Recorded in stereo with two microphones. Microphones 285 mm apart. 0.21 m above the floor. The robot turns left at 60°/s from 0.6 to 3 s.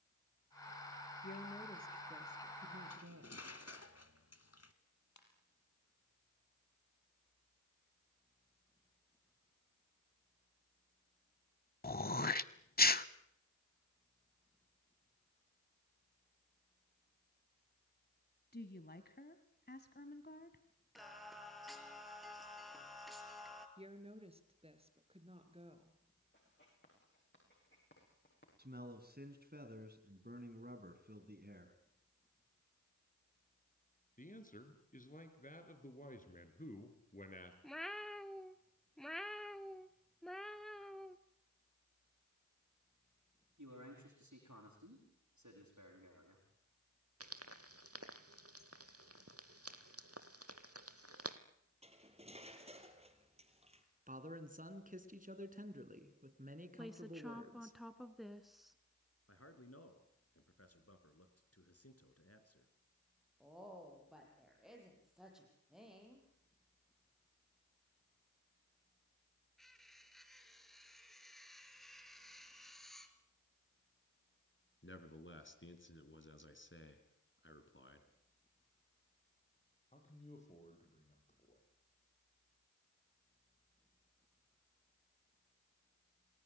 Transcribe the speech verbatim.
Eu noticed this but could not move. Do you like her? asked Ermengarde. Pierre noticed this but could not go. The smell of singed feathers and burning rubber filled the air. The answer is like that of the wise man who, when asked, meow, meow, meow. You are anxious to see Coniston, said Miss Berengaria. Father and son kissed each other tenderly, with many comfortable words. Place a chomp on top of this. I hardly know, and Professor Bumper looked to Jacinto to answer. Oh, but there isn't such a thing. Nevertheless, the incident was as I say, I replied. How can you afford to bring up the boy?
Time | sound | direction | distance
1.2 | a woman speaking | 40° left | 4 m
2.9 | cutlery clinking | 60° left (ahead or behind) | 1.4 m
5.2 | a ringtone | 80° left | 4.5 m
11.8 | throat clearing | 35° left (ahead or behind) | 0.7 m
18.5 | a woman speaking | 35° left (ahead or behind) | 1.2 m
20.9 | singing | centre (ahead or behind) | 3 m
23.8 | a woman speaking | 20° right (ahead or behind) | 3 m
26.3 | writing | 40° left (ahead or behind) | 9.5 m
28.6 | a man speaking | 35° right (ahead or behind) | 2.5 m
34.2 | a man speaking | 30° left (ahead or behind) | 3.5 m
37.6 | a cat meowing | centre (ahead or behind) | 0.8 m
43.6 | a man speaking | 85° right | 10 m
47.2 | frying | 55° right (ahead or behind) | 1.2 m
51.8 | cutlery clinking | 20° right (ahead or behind) | 2.5 m
54.1 | a man speaking | 30° right (ahead or behind) | 2.5 m
56.8 | a woman speaking | centre (ahead or behind) | 1.9 m
59.3 | a man speaking | 55° left (ahead or behind) | 3.5 m
63.4 | a woman speaking | centre (ahead or behind) | 8 m
69.6 | cutlery clinking | centre (ahead or behind) | 2 m
74.8 | a man speaking | 45° left (ahead or behind) | 3 m
79.9 | a man speaking | 25° left (ahead or behind) | 7.5 m